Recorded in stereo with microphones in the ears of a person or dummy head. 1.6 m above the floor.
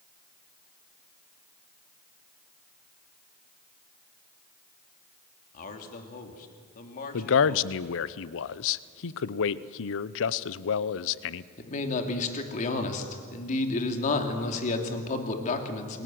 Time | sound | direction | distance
5.5 | a man speaking | 50° left (ahead or behind) | 3 m
7.1 | a man speaking | 75° left (ahead or behind) | 0.8 m
11.6 | a man speaking | 45° left (ahead or behind) | 3 m